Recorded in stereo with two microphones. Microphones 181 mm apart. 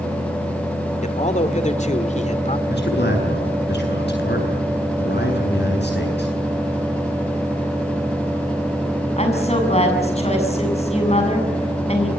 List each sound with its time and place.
1.0 s a man speaking: 40° left (ahead or behind), 1.8 m
2.7 s a man speaking: 65° left (ahead or behind), 9.5 m
9.2 s a woman speaking: 35° left (ahead or behind), 7 m